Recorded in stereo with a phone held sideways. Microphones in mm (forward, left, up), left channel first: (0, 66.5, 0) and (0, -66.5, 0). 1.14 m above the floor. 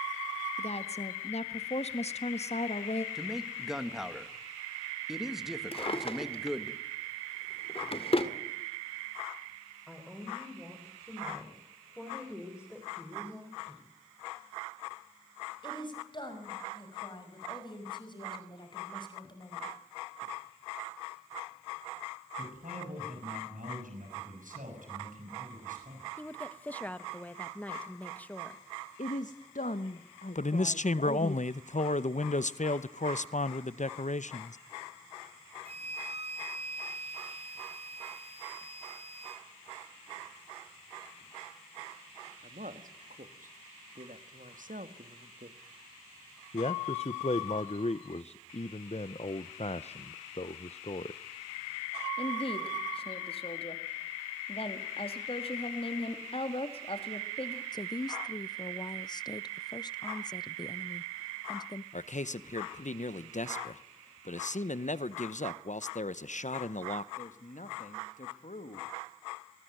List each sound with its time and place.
0.6 s a woman speaking: 55° left (ahead or behind), 1.6 m
3.1 s a man speaking: centre (ahead or behind), 1.7 m
5.7 s a drawer: 45° left (ahead or behind), 1.8 m
9.9 s a woman speaking: 5° right (ahead or behind), 5 m
15.6 s a woman speaking: 35° left (ahead or behind), 5.5 m
22.4 s a man speaking: 85° right, 7 m
26.2 s a woman speaking: 10° left (ahead or behind), 1.4 m
29.0 s a woman speaking: 70° left (ahead or behind), 1.4 m
30.4 s a man speaking: 65° left (ahead or behind), 0.7 m
35.6 s a flute: 50° right (ahead or behind), 1.5 m
42.4 s a woman speaking: 80° right, 1.8 m
46.5 s a man speaking: 55° left (ahead or behind), 0.7 m
52.2 s a woman speaking: 45° left (ahead or behind), 2.5 m
57.7 s a woman speaking: 30° left (ahead or behind), 0.6 m
61.9 s a man speaking: 65° left (ahead or behind), 0.9 m
67.2 s a man speaking: 70° left (ahead or behind), 1.5 m